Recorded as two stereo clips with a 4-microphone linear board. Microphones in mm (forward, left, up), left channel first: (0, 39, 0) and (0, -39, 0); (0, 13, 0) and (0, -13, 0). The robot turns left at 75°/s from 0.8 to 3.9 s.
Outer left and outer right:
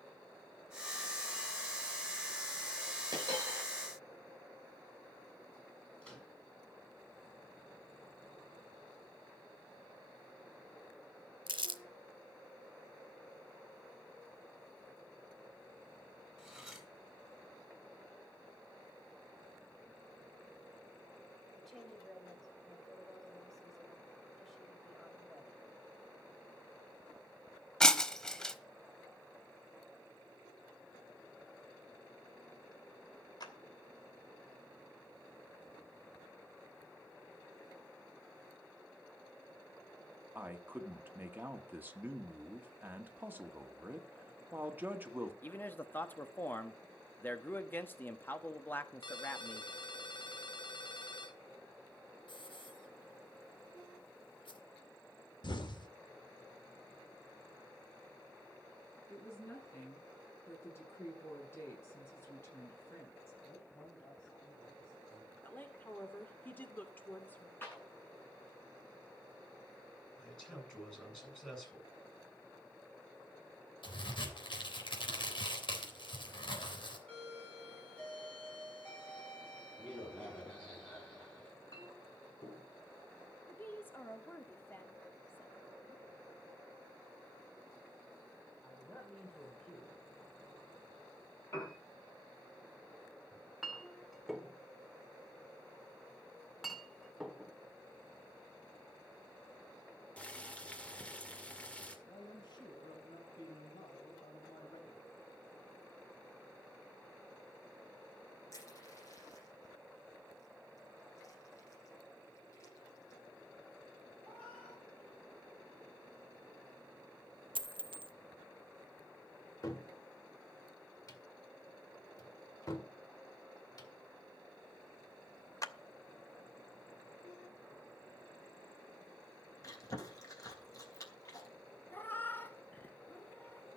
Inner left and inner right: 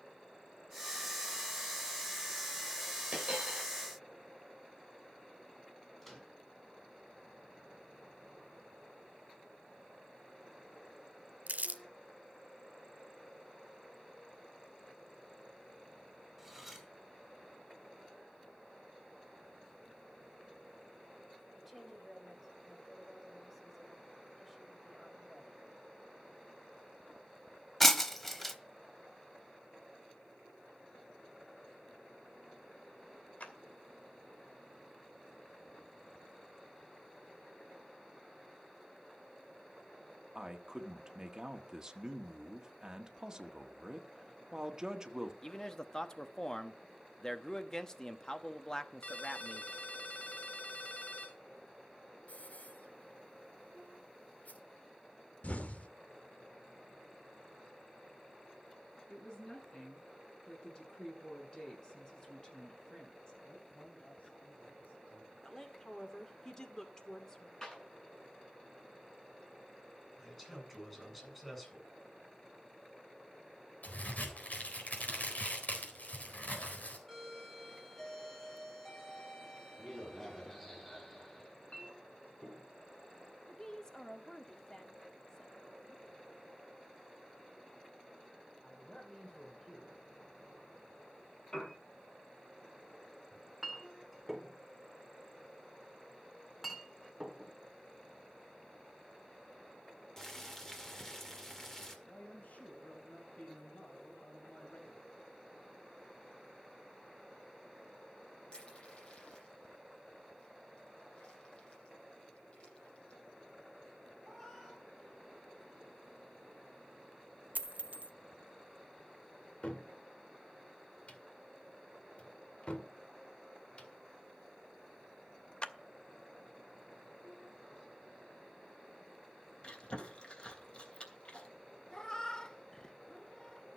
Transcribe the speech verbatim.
Changes read next to the Philadelphia notices issued the army ready. I couldn't make out this new move and puzzled over it, while Judge Wilk... Even as the thoughts were formed, there grew against the impalpable blackness that wrapped me It was nothing but the decree bore a date since his return to France. At length, however, he did look towards her. The attempt was unsuccessful. You don't have anything. These are a worthy family. I do not mean to accuse.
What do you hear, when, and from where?
3.1 s a dropped coin: 130° right, 9.5 m; by 3.7 s 170° right, 9.5 m
6.0 s a microwave: 10° left (ahead or behind), 6.5 m
11.5 s crumpling: 75° right (ahead or behind), 1.5 m
16.4 s cutlery clinking: 5° right (ahead or behind), 4.5 m
21.6 s a woman speaking: centre (ahead or behind), 3 m
27.8 s breaking glass: 10° left (ahead or behind), 1.2 m
33.4 s a clap: 55° left (ahead or behind), 2.5 m
40.4 s a man speaking: 25° right (ahead or behind), 1.5 m
45.4 s a man speaking: 25° left (ahead or behind), 1.1 m
49.0 s a ringtone: 70° left (ahead or behind), 2 m
52.3 s a hiss: 75° left (ahead or behind), 1.5 m
55.4 s an explosion: 65° left (ahead or behind), 0.8 m
59.1 s a woman speaking: 30° left (ahead or behind), 7.5 m
63.4 s a man speaking: 40° left (ahead or behind), 5.5 m
65.4 s a woman speaking: 20° left (ahead or behind), 2 m
67.6 s a clap: 25° left (ahead or behind), 8 m
70.2 s a man speaking: 5° left (ahead or behind), 8.5 m
73.8 s a crack: 75° left (ahead or behind), 4 m
77.1 s a doorbell: 10° left (ahead or behind), 7.5 m
81.4 s a clink: 45° left (ahead or behind), 5 m
83.5 s a woman speaking: 25° left (ahead or behind), 1.8 m
88.6 s a man speaking: 15° left (ahead or behind), 2.5 m
91.5 s a piano: 30° left (ahead or behind), 9 m
93.3 s a clink: centre (ahead or behind), 1.7 m
100.2 s boiling: 15° left (ahead or behind), 2 m
102.1 s a man speaking: 60° left (ahead or behind), 3.5 m
108.5 s crushing: 40° left (ahead or behind), 7 m
114.2 s a cat meowing: 15° left (ahead or behind), 7.5 m
117.5 s a dropped coin: 85° right, 0.6 m
119.6 s a cupboard door: 45° left (ahead or behind), 1.8 m
125.6 s a clap: 40° left (ahead or behind), 0.7 m
129.6 s chewing: 45° left (ahead or behind), 3 m
131.9 s a cat meowing: 25° left (ahead or behind), 0.8 m